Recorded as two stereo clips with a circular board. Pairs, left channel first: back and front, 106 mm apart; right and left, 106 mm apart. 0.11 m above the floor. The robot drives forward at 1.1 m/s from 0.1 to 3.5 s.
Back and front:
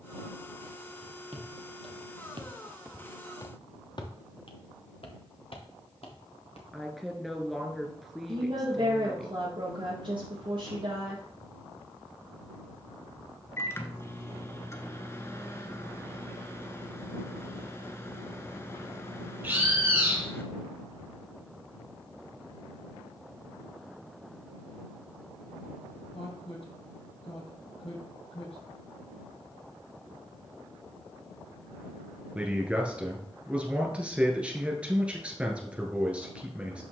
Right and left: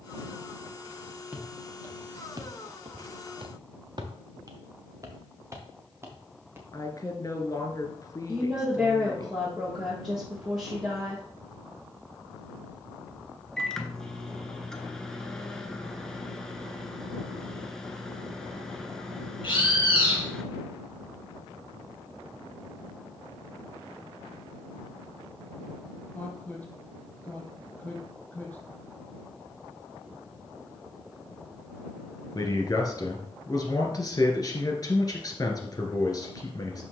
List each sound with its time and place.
1.3 s footsteps: 20° left, 3 m; by 6.6 s 160° left, 2.5 m
6.7 s a woman speaking: 90° right, 1.3 m
8.3 s a woman speaking: 10° left, 2.5 m
13.6 s a microwave: 165° right, 0.9 m
19.4 s a bird: 65° right, 3 m
26.1 s a woman speaking: 165° right, 3.5 m
32.4 s a man speaking: 70° right, 1.7 m